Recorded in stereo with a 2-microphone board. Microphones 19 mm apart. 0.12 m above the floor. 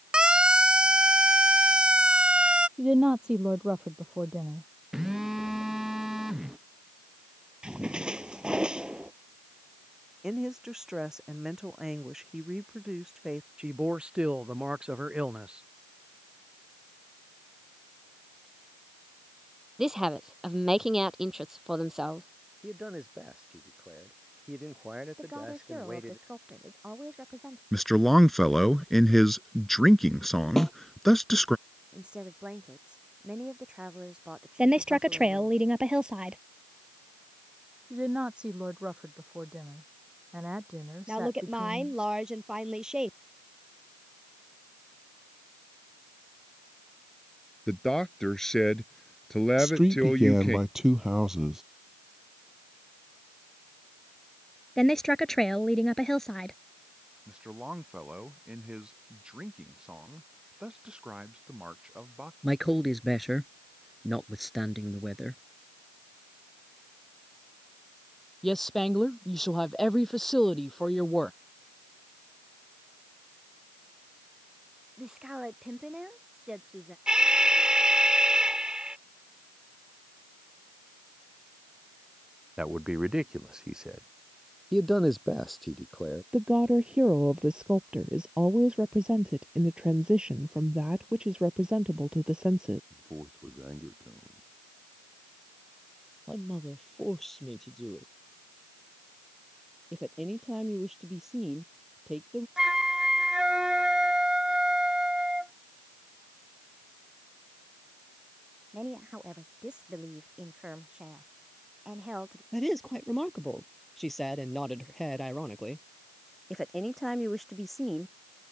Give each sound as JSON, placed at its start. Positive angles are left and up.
{"t": 0.1, "sound": "a siren", "side_deg": -60}
{"t": 2.8, "sound": "a woman speaking", "side_deg": -55}
{"t": 4.9, "sound": "a phone buzzing", "side_deg": -20}
{"t": 7.6, "sound": "a splash", "side_deg": -60}
{"t": 10.2, "sound": "a woman speaking", "side_deg": -30}
{"t": 13.6, "sound": "a man speaking", "side_deg": -65}
{"t": 19.8, "sound": "a woman speaking", "side_deg": -25}
{"t": 22.6, "sound": "a man speaking", "side_deg": -40}
{"t": 25.2, "sound": "a woman speaking", "side_deg": -75}
{"t": 27.7, "sound": "a man speaking", "side_deg": 10}
{"t": 30.6, "sound": "a snare drum", "side_deg": 15}
{"t": 31.9, "sound": "a woman speaking", "side_deg": -70}
{"t": 34.6, "sound": "a woman speaking", "side_deg": -60}
{"t": 37.9, "sound": "a woman speaking", "side_deg": -65}
{"t": 41.1, "sound": "a woman speaking", "side_deg": -40}
{"t": 47.7, "sound": "a man speaking", "side_deg": 25}
{"t": 49.6, "sound": "a man speaking", "side_deg": -25}
{"t": 54.8, "sound": "a woman speaking", "side_deg": 20}
{"t": 57.3, "sound": "a man speaking", "side_deg": -55}
{"t": 62.4, "sound": "a man speaking", "side_deg": -5}
{"t": 68.4, "sound": "a woman speaking", "side_deg": 15}
{"t": 75.0, "sound": "a woman speaking", "side_deg": -30}
{"t": 77.1, "sound": "an alarm", "side_deg": -50}
{"t": 82.6, "sound": "a man speaking", "side_deg": -40}
{"t": 84.7, "sound": "a man speaking", "side_deg": 0}
{"t": 86.3, "sound": "a woman speaking", "side_deg": -60}
{"t": 92.9, "sound": "a man speaking", "side_deg": -65}
{"t": 96.3, "sound": "a man speaking", "side_deg": 15}
{"t": 99.9, "sound": "a woman speaking", "side_deg": -15}
{"t": 102.6, "sound": "a flute", "side_deg": -35}
{"t": 108.7, "sound": "a woman speaking", "side_deg": -55}
{"t": 112.5, "sound": "a man speaking", "side_deg": 10}
{"t": 116.5, "sound": "a woman speaking", "side_deg": 10}